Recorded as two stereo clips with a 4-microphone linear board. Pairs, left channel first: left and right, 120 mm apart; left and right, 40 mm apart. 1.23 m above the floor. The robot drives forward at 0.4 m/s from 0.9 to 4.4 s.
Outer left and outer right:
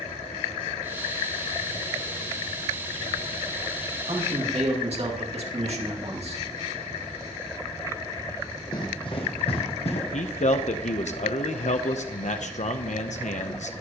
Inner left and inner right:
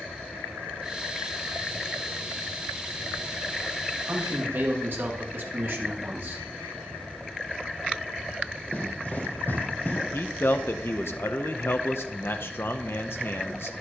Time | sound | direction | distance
4.0 | a man speaking | 65° right (ahead or behind) | 2 m
8.7 | running footsteps | 40° left (ahead or behind) | 2.5 m
10.1 | a man speaking | 75° left (ahead or behind) | 0.7 m